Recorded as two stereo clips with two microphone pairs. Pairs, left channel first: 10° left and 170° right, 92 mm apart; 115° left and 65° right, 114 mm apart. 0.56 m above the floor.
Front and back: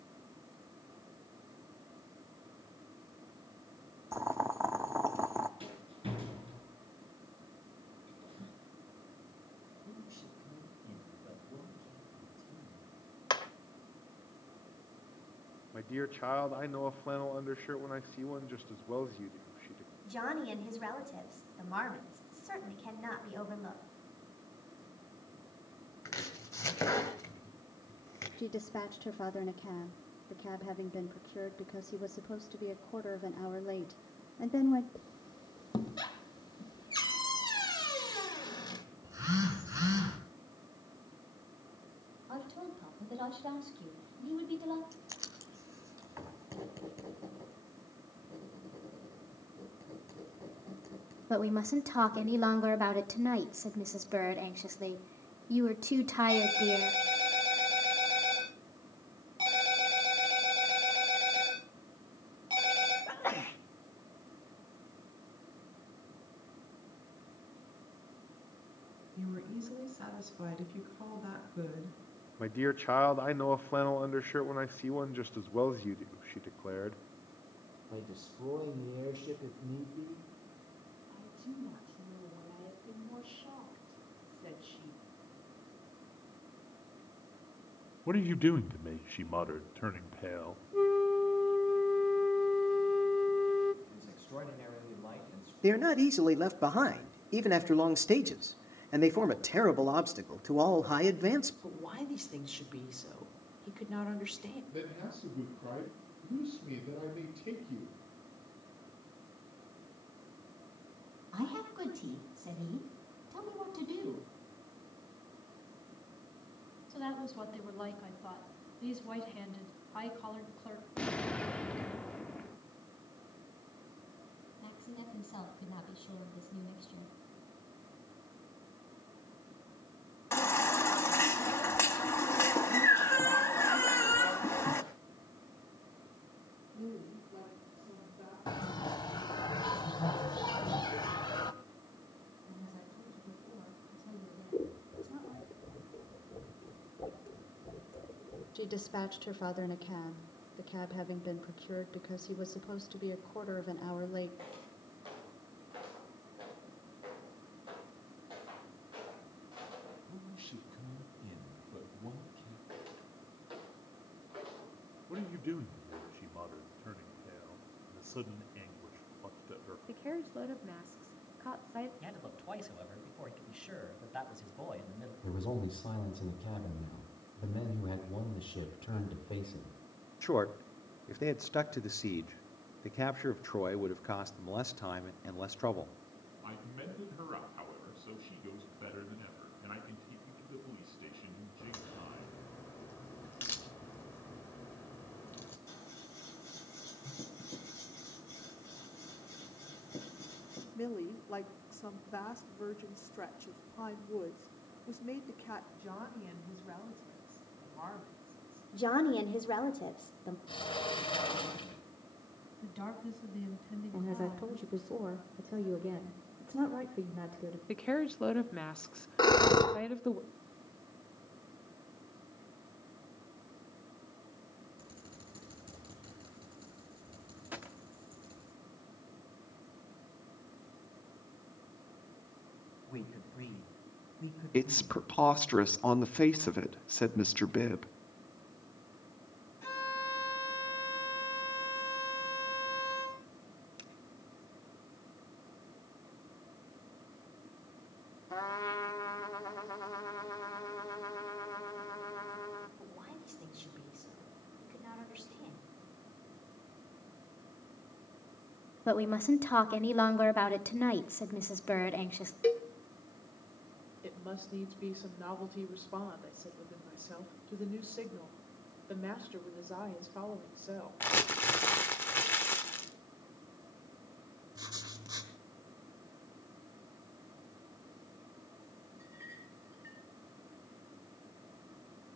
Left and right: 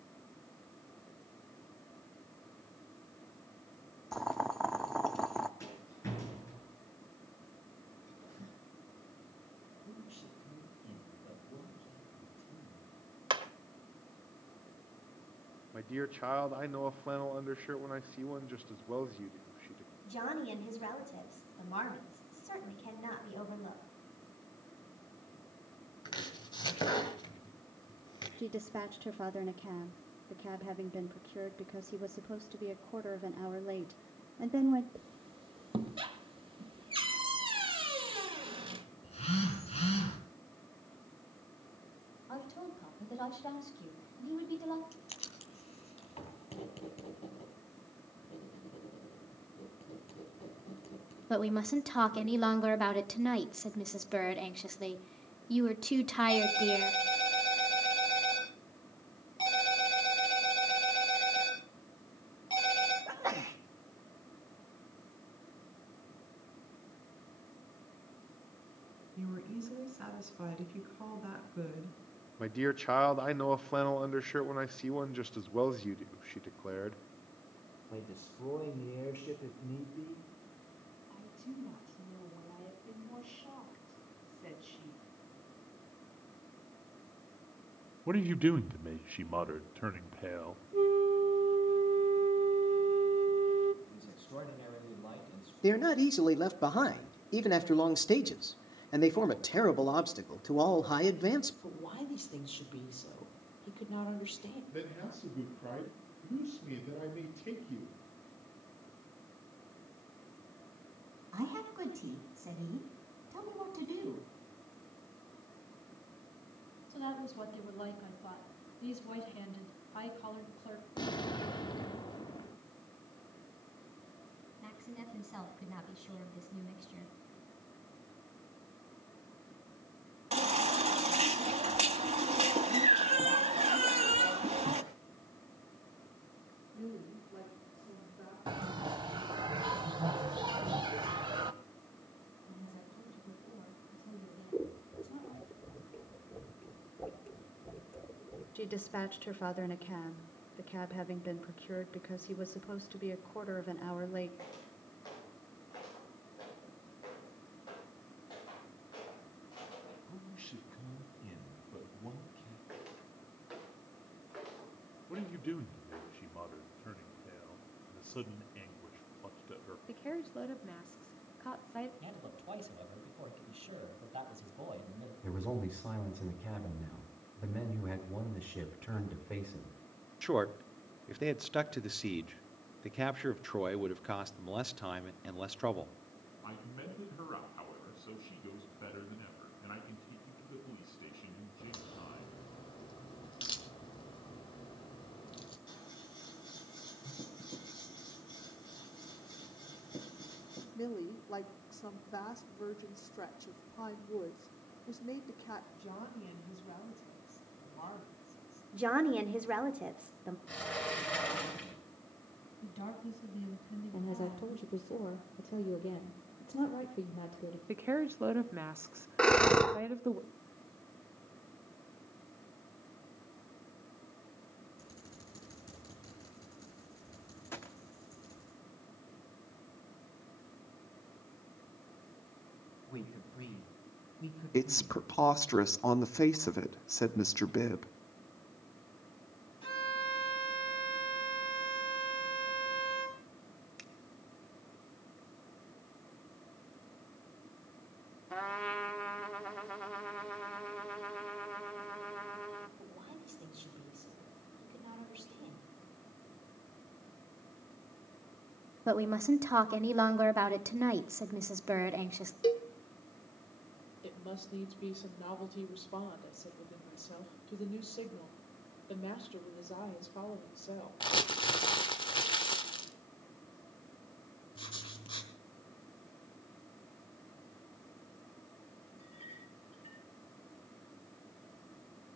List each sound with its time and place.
4.1 s boiling: 160° right, 0.7 m
5.6 s a rattle: straight behind, 6.5 m
9.8 s a man speaking: 140° left, 9 m
13.3 s hammering: 25° right, 1.2 m
15.7 s a man speaking: 25° right, 0.8 m
20.1 s a woman speaking: 105° left, 4.5 m
26.1 s chopping: 70° left, 2.0 m
28.4 s a woman speaking: 15° right, 0.8 m
35.0 s a squeak: 25° right, 1.1 m
39.0 s a phone buzzing: 135° left, 4.5 m
42.3 s a woman speaking: 170° left, 3 m
44.9 s writing: 135° left, 2.5 m
51.3 s a woman speaking: 160° right, 1.2 m
56.3 s a ringtone: 165° left, 9.5 m
63.1 s a sneeze: 35° right, 0.7 m
69.2 s a woman speaking: 145° right, 5.5 m
72.4 s a man speaking: 30° left, 0.6 m
77.9 s a man speaking: straight behind, 2.0 m
81.1 s a woman speaking: 160° right, 6 m
88.1 s a man speaking: 20° right, 0.6 m
90.7 s a flute: 80° right, 0.5 m
93.8 s a man speaking: 85° left, 5 m
95.6 s a man speaking: 155° left, 0.9 m
101.6 s a man speaking: 110° left, 2 m
104.7 s a man speaking: 175° right, 10 m
111.3 s a woman speaking: 125° right, 4 m
116.9 s a woman speaking: 95° left, 5.5 m
121.0 s an explosion: 85° left, 0.7 m
124.6 s a woman speaking: 30° left, 3.5 m
130.3 s a baby crying: 50° right, 1.2 m
136.7 s a woman speaking: 165° right, 6 m
138.5 s a bell: 20° right, 0.7 m
142.5 s a woman speaking: 150° left, 5 m
144.5 s scissors: 35° left, 1.4 m
148.6 s a woman speaking: 45° left, 1.6 m
154.4 s footsteps: 170° left, 7 m; by 160.0 s 160° left, 10 m
160.1 s a man speaking: 165° right, 3.5 m
162.7 s footsteps: 145° right, 6.5 m; by 166.1 s 165° right, 7.5 m
165.1 s a man speaking: 175° right, 1.1 m
169.9 s a woman speaking: 175° right, 0.9 m
172.0 s a man speaking: 90° right, 2.5 m
175.2 s a man speaking: 35° left, 3 m
180.2 s a man speaking: 15° left, 0.7 m
186.4 s a man speaking: 165° left, 4.5 m
191.6 s a crack: 75° left, 1.7 m
195.7 s scissors: 70° left, 3 m
200.8 s a woman speaking: 65° left, 1.1 m
205.7 s a woman speaking: 125° left, 3.5 m
208.7 s a woman speaking: 10° left, 1.0 m
210.5 s a sliding door: 40° left, 4 m
212.6 s a woman speaking: 105° left, 5 m
213.9 s a woman speaking: 130° left, 1.5 m
217.7 s a woman speaking: 55° right, 0.7 m
219.2 s breathing: 30° left, 0.6 m
224.8 s typing on a keyboard: 170° left, 6 m
227.5 s a gunshot: 155° left, 1.2 m
232.9 s a man speaking: 70° left, 4 m
234.5 s a woman speaking: 75° left, 0.7 m
239.6 s a violin: 75° left, 4 m
243.8 s a finger snap: 155° right, 1.9 m
248.3 s a trumpet: 35° left, 1.1 m
252.8 s a man speaking: 110° right, 3.5 m
258.9 s a woman speaking: 30° right, 1.0 m
262.4 s a cowbell: 80° left, 1.0 m
264.0 s a woman speaking: 125° left, 2.5 m
271.0 s crumpling: 75° left, 1.1 m
274.6 s writing: 155° left, 1.7 m
279.0 s a clink: 130° left, 6 m